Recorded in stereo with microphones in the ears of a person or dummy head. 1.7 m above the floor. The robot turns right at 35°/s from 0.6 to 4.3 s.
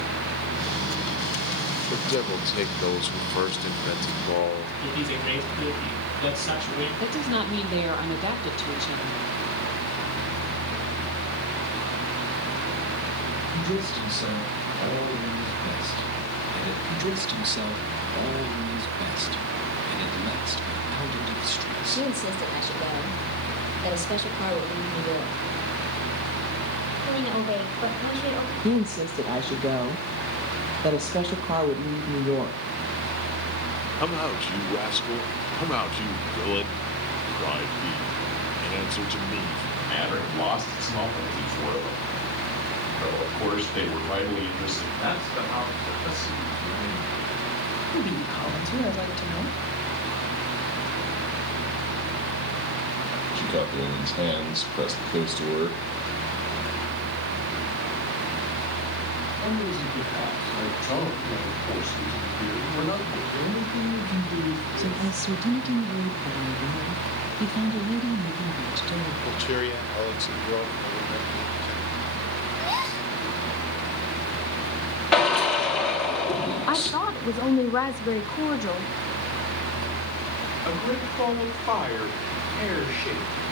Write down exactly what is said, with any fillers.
The devil take those who first invented law. It is a great pity that such way. That does not mean they are unadapted to each other. He dressed himself always best, and it he dressed himself always best, and at last went out into the streets. You insisted I should go, that a special car would leave New York. Helena obeyed, but when she opened... He insisted I should go, that a special car would leave New York. Come out, you rascal! Come out, you villain! Cried he, in answer to me. Maverick lost its novelty for them. Though, of course, they were vitally interested. That's the house. Let's see. Who do you call into? I'd like to know. She caught the woman's hands, pressed the face to her. Some reason perhaps, like telephone forces here, we're not the only thing we can do. So as Sir Duncan rode by the room, he found a lady making beach to look. Pulcheria, Alex, and Rob, I thought it was only raspberry cordial. A great ball of fire, pear-shaped,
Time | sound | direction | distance
1.9 | a man speaking | 30° left | 0.7 m
4.8 | a woman speaking | 75° right (ahead or behind) | 5.5 m
7.0 | a woman speaking | 35° right (ahead or behind) | 1.6 m
13.5 | a man speaking | 65° right (ahead or behind) | 4 m
16.9 | a man speaking | 55° right (ahead or behind) | 2.0 m
21.9 | a woman speaking | 45° right (ahead or behind) | 3 m
27.1 | a woman speaking | 35° right (ahead or behind) | 2 m
28.6 | a woman speaking | 25° right (ahead or behind) | 0.8 m
34.0 | a man speaking | 10° left (ahead or behind) | 1.0 m
39.8 | a man speaking | 5° left (ahead or behind) | 5.5 m
45.0 | a man speaking | 20° right (ahead or behind) | 4 m
47.9 | a woman speaking | 5° left (ahead or behind) | 1.4 m
53.4 | a man speaking | 25° right (ahead or behind) | 1.2 m
59.4 | a man speaking | 20° right (ahead or behind) | 8 m
60.8 | a man speaking | 10° left (ahead or behind) | 4 m
63.3 | a man speaking | 80° right | 2.0 m
64.8 | a woman speaking | 35° right (ahead or behind) | 1.3 m
69.2 | a man speaking | 40° left (ahead or behind) | 0.8 m
72.6 | a gasp | 15° right (ahead or behind) | 2.5 m
75.1 | a drill | centre (ahead or behind) | 1.9 m
76.7 | a woman speaking | 15° left (ahead or behind) | 0.6 m
80.7 | a man speaking | 10° right (ahead or behind) | 3.5 m